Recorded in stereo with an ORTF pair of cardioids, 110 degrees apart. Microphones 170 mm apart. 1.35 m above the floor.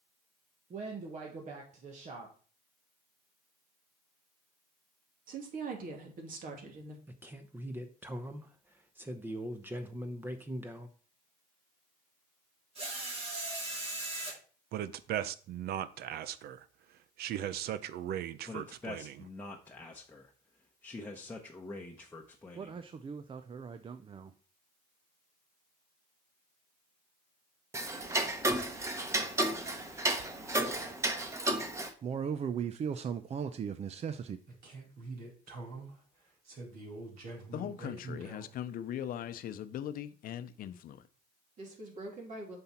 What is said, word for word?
When do I go back to the shop? Since the idea had been started in the... I can't read it, Tom, said the old gentleman, breaking down. But it's best not to ask her. She has such a rage but for it's explaining. Best not to ask her. She has such a rage for explaining. What I shall do without her, I don't know. Moreover, we feel some quality of necessity. I can't read it, Tom, said the old gentleman. The whole country has come to realize his ability and influence. This was broken by Will.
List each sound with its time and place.
0.7 s a woman speaking: 45° right, 1.7 m
5.3 s a woman speaking: 55° right, 2.5 m
7.1 s a man speaking: 10° right, 0.9 m
12.8 s a drill: 40° right, 3.5 m
14.7 s a man speaking: 70° right, 0.7 m
18.5 s a man speaking: 10° left, 1.0 m
22.6 s a man speaking: 30° right, 0.6 m
27.7 s ticking: 20° right, 1.2 m
32.0 s a man speaking: 40° right, 0.6 m
34.5 s a man speaking: 60° right, 4.5 m
37.5 s a man speaking: 60° left, 0.8 m
41.6 s a woman speaking: 45° right, 3.5 m